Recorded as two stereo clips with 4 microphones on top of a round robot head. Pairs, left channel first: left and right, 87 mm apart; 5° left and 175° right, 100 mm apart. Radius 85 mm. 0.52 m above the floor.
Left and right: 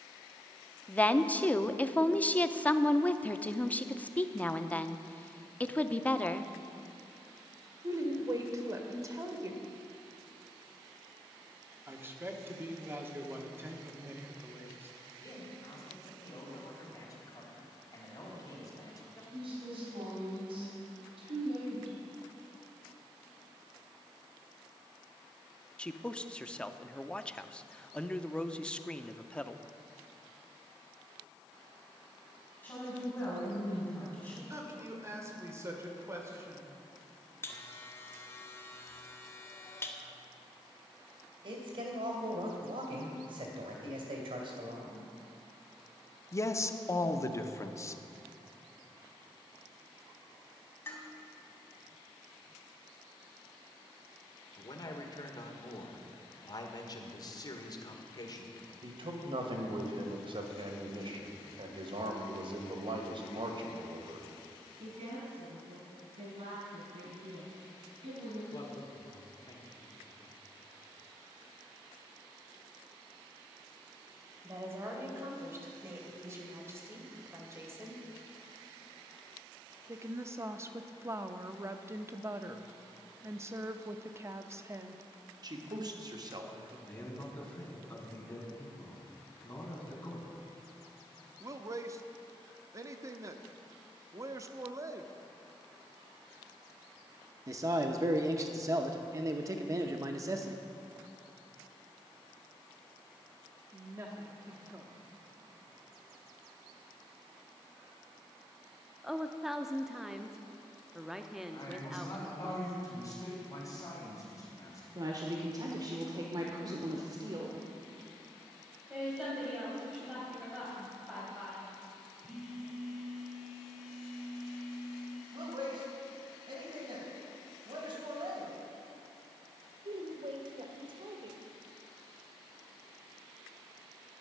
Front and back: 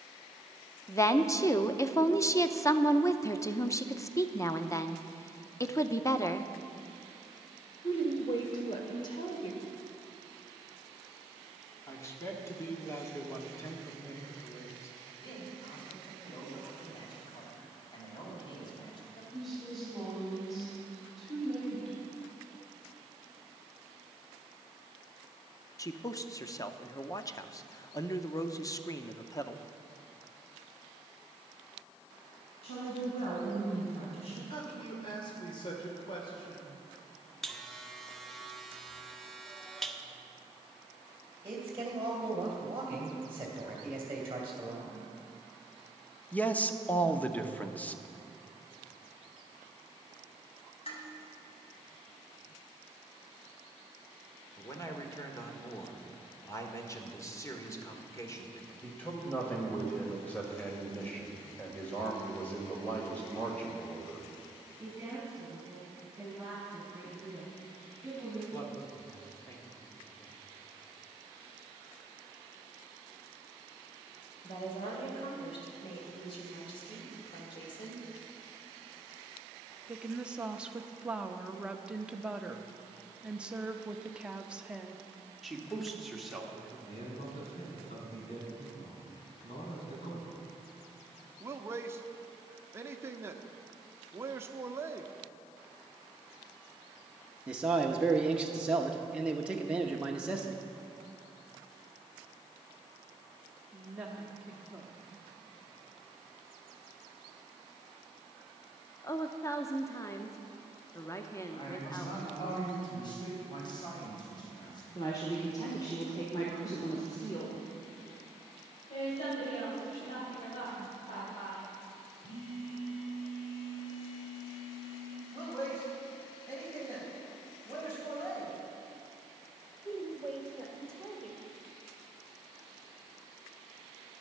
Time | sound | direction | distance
0.9 | a woman speaking | 30° left | 0.7 m
7.8 | a woman speaking | 40° right | 1.8 m
11.9 | a man speaking | 45° right | 1.6 m
15.2 | a man speaking | 40° left | 4 m
19.3 | a woman speaking | 90° right | 3.5 m
25.8 | a man speaking | 20° left | 0.7 m
32.6 | a woman speaking | 20° left | 4.5 m
34.5 | a man speaking | 35° right | 2 m
37.4 | a buzzer | 85° left | 1.3 m
41.4 | a man speaking | 110° right | 2.5 m
46.3 | a man speaking | 65° left | 0.9 m
50.9 | dishes clattering | 25° left | 3 m
54.6 | a man speaking | 55° left | 1.8 m
58.8 | a man speaking | 75° right | 2 m
64.8 | a woman speaking | 105° right | 5 m
68.5 | a man speaking | 60° left | 1.6 m
74.4 | a woman speaking | 35° right | 3 m
79.9 | a woman speaking | 105° right | 0.7 m
85.4 | a man speaking | 90° right | 1.5 m
86.9 | a man speaking | 15° left | 4.5 m
91.4 | a man speaking | 120° right | 0.8 m
97.5 | a man speaking | 105° right | 0.7 m
103.7 | a woman speaking | 115° right | 1.4 m
109.0 | a woman speaking | 10° right | 0.8 m
111.5 | a man speaking | 40° left | 3.5 m
115.0 | a woman speaking | 50° right | 1.4 m
118.9 | a woman speaking | 10° right | 3.5 m
122.2 | a phone buzzing | 10° right | 1.9 m
125.3 | a man speaking | 65° right | 4 m
129.8 | a woman speaking | 80° right | 1.8 m